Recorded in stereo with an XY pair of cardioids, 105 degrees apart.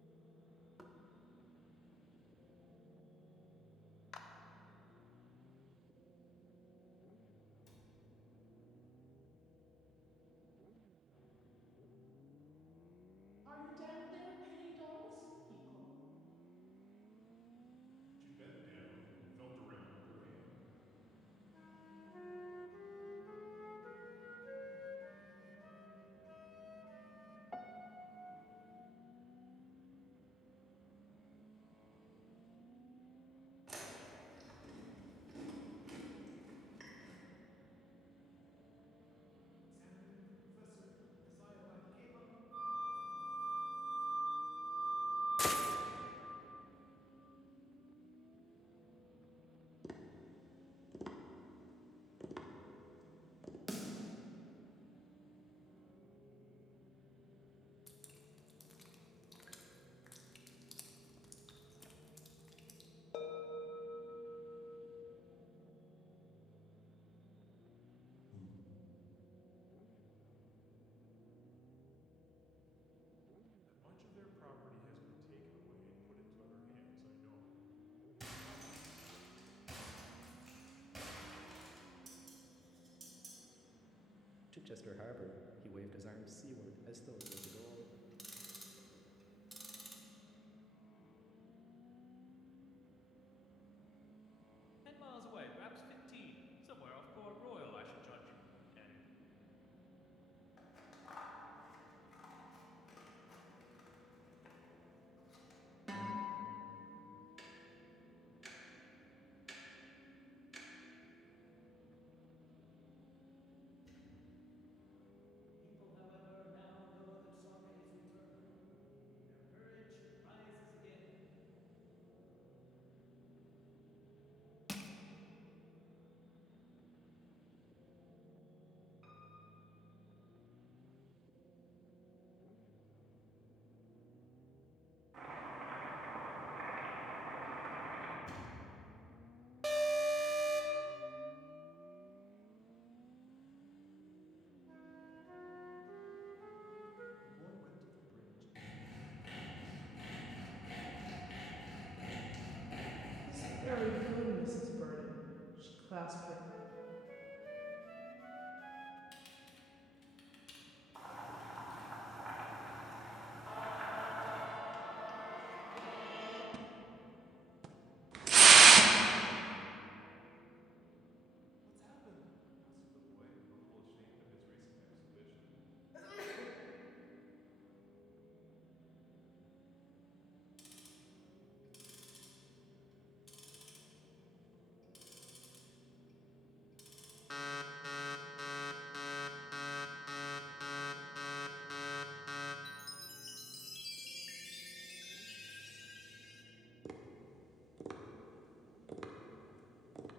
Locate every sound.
0.8 s knocking: 10° right, 0.8 m
4.1 s a clap: 55° left, 0.6 m
7.7 s a cupboard door: 55° left, 1.7 m
13.4 s a woman speaking: 40° right, 1.7 m
18.2 s a man speaking: 35° right, 2 m
21.5 s a flute: 15° left, 0.8 m
27.5 s a piano: straight ahead, 0.6 m
33.7 s chewing: 30° right, 2.5 m
39.7 s a man speaking: 5° right, 3 m
42.5 s a flute: 50° right, 2 m
45.4 s a gunshot: 25° left, 0.6 m
49.8 s tapping: 5° right, 0.7 m
53.7 s a snare drum: 5° right, 1.1 m
57.9 s dripping: 10° left, 0.8 m
63.1 s a bell: 70° left, 0.7 m
68.3 s breathing: 55° left, 1.4 m
73.7 s a man speaking: 25° right, 1.4 m
78.2 s breaking glass: 10° right, 3 m
82.1 s dishes clattering: 35° right, 1.9 m
84.5 s a man speaking: 15° right, 0.7 m
87.2 s ticking: 10° right, 1.1 m
94.8 s a man speaking: 60° left, 0.9 m
100.6 s scissors: 45° left, 1.1 m
105.9 s a guitar: 5° right, 2.5 m
107.4 s ticking: 20° right, 1.4 m
113.8 s a thud: 10° left, 2.5 m
115.6 s a man speaking: 65° left, 3 m
124.7 s crushing: 5° left, 0.6 m
129.0 s a piano: 35° right, 1.9 m
135.1 s chopping: 50° right, 1.9 m
138.3 s a thud: 65° left, 2.5 m
139.6 s an alarm: 25° right, 1.0 m
144.7 s a flute: 30° right, 0.8 m
147.2 s a man speaking: 20° left, 1.4 m
148.6 s sawing: 40° left, 2.5 m
153.3 s a woman speaking: 60° right, 0.9 m
156.5 s a flute: 25° right, 0.9 m
159.1 s typing on a keyboard: 55° left, 1.5 m
160.9 s boiling: 15° right, 2.5 m
163.5 s singing: 5° left, 1.5 m
166.5 s a splash: 50° right, 0.6 m
171.6 s a man speaking: 25° right, 1.4 m
175.9 s a sneeze: 60° left, 1.7 m
180.6 s ticking: 20° left, 1.6 m
187.3 s an alarm: 15° left, 0.7 m
192.7 s a chime: 20° left, 1.1 m
196.8 s tapping: 35° right, 0.7 m